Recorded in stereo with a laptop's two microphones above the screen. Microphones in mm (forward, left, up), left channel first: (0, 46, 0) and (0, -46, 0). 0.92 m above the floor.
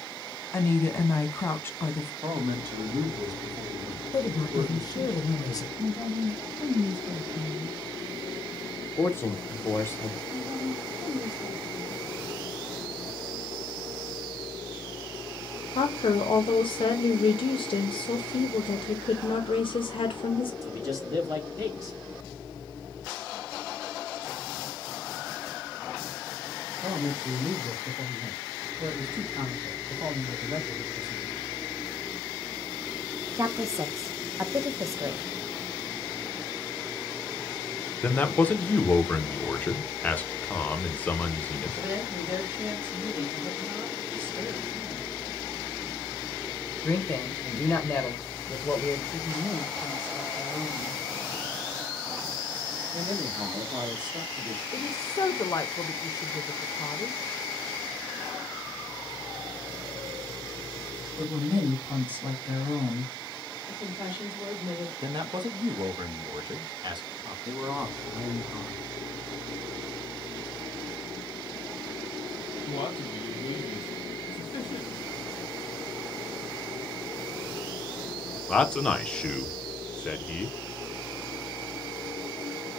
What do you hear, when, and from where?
0.5 s a woman speaking: 25° left (ahead or behind), 0.7 m
2.2 s a man speaking: 45° right (ahead or behind), 0.8 m
4.1 s a woman speaking: 40° left (ahead or behind), 0.7 m
5.8 s a woman speaking: 10° right (ahead or behind), 1.4 m
9.0 s a man speaking: 25° left (ahead or behind), 0.6 m
10.3 s a woman speaking: 40° right (ahead or behind), 1.1 m
15.8 s a woman speaking: 65° left (ahead or behind), 0.6 m
20.6 s a man speaking: 35° right (ahead or behind), 1.9 m
26.8 s a man speaking: 55° right (ahead or behind), 1.5 m
33.3 s a woman speaking: 35° right (ahead or behind), 0.5 m
38.0 s a man speaking: 20° left (ahead or behind), 0.6 m
41.8 s a woman speaking: 25° right (ahead or behind), 1.0 m
46.8 s a man speaking: 15° left (ahead or behind), 0.7 m
49.1 s a woman speaking: 15° right (ahead or behind), 0.8 m
52.9 s a man speaking: 50° right (ahead or behind), 1.1 m
54.7 s a woman speaking: 40° left (ahead or behind), 0.5 m
61.2 s a woman speaking: 20° right (ahead or behind), 1.3 m
63.7 s a woman speaking: 25° right (ahead or behind), 2.5 m
65.0 s a man speaking: 55° right (ahead or behind), 0.6 m
67.5 s a man speaking: 20° right (ahead or behind), 1.5 m
72.7 s a man speaking: 60° left (ahead or behind), 1.1 m
78.5 s a man speaking: 10° left (ahead or behind), 0.5 m